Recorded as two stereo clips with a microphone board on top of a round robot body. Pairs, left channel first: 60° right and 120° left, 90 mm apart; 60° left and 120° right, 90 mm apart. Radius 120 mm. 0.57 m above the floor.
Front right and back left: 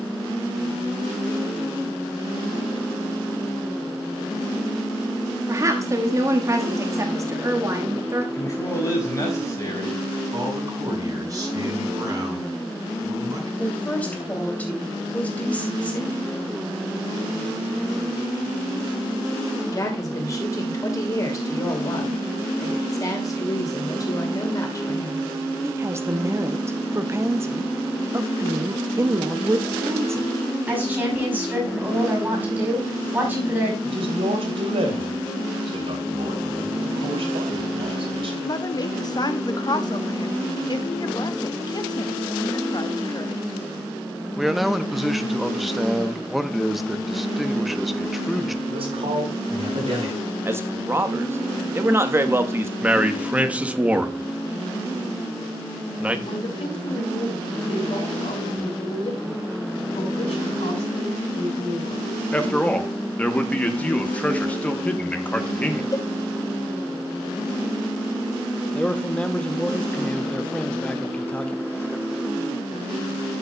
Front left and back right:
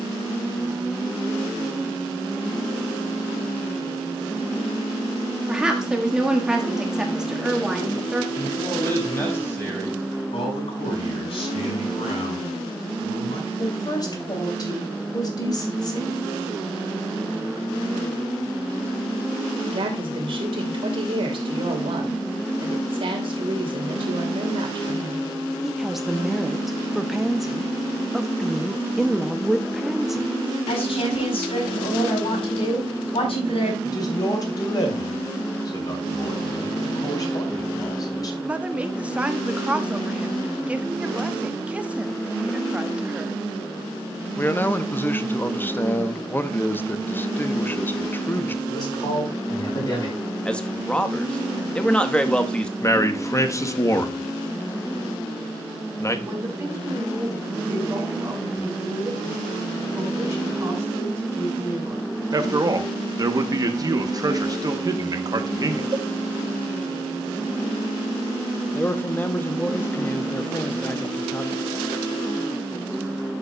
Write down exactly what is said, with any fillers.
Perhaps there was no one present except Mister Irwine the third. Before it is necessary, all the courtiers stand around. The first quality was decency. Jack has been shooting twenty years to your one, and it stands to reason that you are no match for him. He has the merit, for Pansy, of being in love with Pansy. As champions strength all I want to do, watching for their... It is your to deliver. Mother made the sign of the cross over him. Give him your blessing. Kiss him, Peter tried to encourage. We are now in a position to understand what it is that distinguishes a true Jew. It was called an epidemic. As for robbers, they were not very well pleased. Married Frances Warren. Night. After all, there would be a deal of treasure still hidden in Cartagena. They were from members of Morgan's command with their friends back in Kentucky.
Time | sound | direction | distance
5.5 | a woman speaking | 160° left | 1.5 m
8.3 | a man speaking | 5° right | 4 m
10.3 | a man speaking | 70° left | 5 m
13.6 | a woman speaking | 15° left | 3 m
19.7 | a woman speaking | 110° right | 3 m
25.6 | a woman speaking | 155° left | 0.8 m
30.7 | a woman speaking | 50° left | 5.5 m
33.8 | a man speaking | 105° left | 3.5 m
38.5 | a woman speaking | 50° right | 1.2 m
44.4 | a man speaking | 35° left | 0.9 m
48.7 | a man speaking | 100° left | 6.5 m
50.5 | a man speaking | 125° left | 1.1 m
52.8 | a man speaking | 55° left | 1.1 m
56.3 | a woman speaking | 60° right | 5 m
62.3 | a man speaking | 130° right | 1.0 m
65.9 | a cowbell | 105° right | 0.6 m
68.7 | a man speaking | 10° left | 0.9 m